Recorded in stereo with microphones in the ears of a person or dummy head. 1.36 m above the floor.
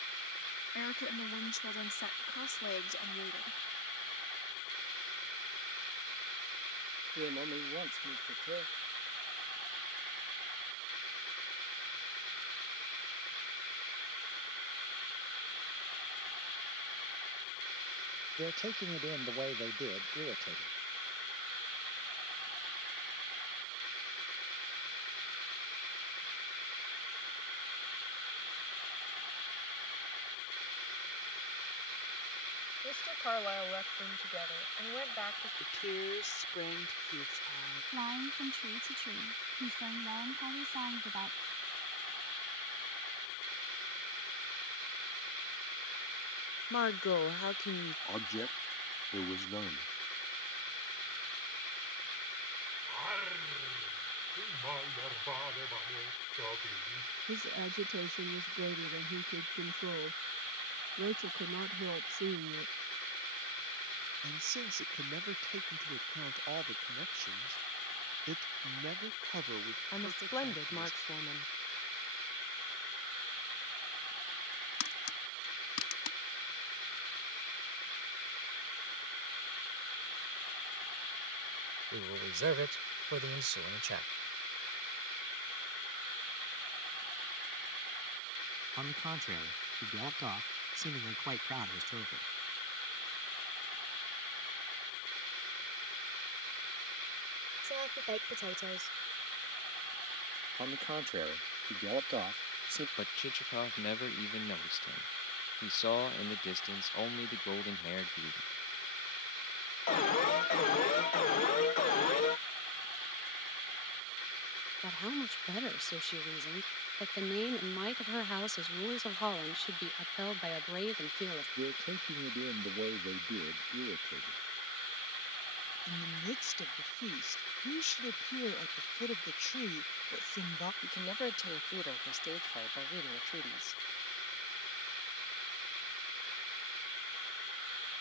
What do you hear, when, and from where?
0.7 s a woman speaking: 65° left (ahead or behind)
7.2 s a man speaking: 40° right (ahead or behind)
18.4 s a man speaking: 25° right (ahead or behind)
32.8 s a woman speaking: 5° left (ahead or behind)
35.6 s a woman speaking: 35° left (ahead or behind)
37.9 s a woman speaking: 30° right (ahead or behind)
46.7 s a woman speaking: 80° left
48.0 s a man speaking: 15° left (ahead or behind)
52.9 s singing: 5° right (ahead or behind)
57.3 s a woman speaking: 75° right (ahead or behind)
64.2 s a man speaking: 55° right (ahead or behind)
69.9 s a woman speaking: 15° left (ahead or behind)
74.8 s tapping: 85° left
81.9 s a man speaking: 65° right (ahead or behind)
88.8 s a man speaking: 20° right (ahead or behind)
97.6 s a woman speaking: 35° right (ahead or behind)
100.6 s a man speaking: 30° right (ahead or behind)
103.0 s a man speaking: 50° left (ahead or behind)
109.9 s an alarm: 45° left (ahead or behind)
114.8 s a woman speaking: centre (ahead or behind)
121.6 s a man speaking: 50° right (ahead or behind)
125.9 s a woman speaking: 45° left (ahead or behind)
130.8 s a man speaking: 20° left (ahead or behind)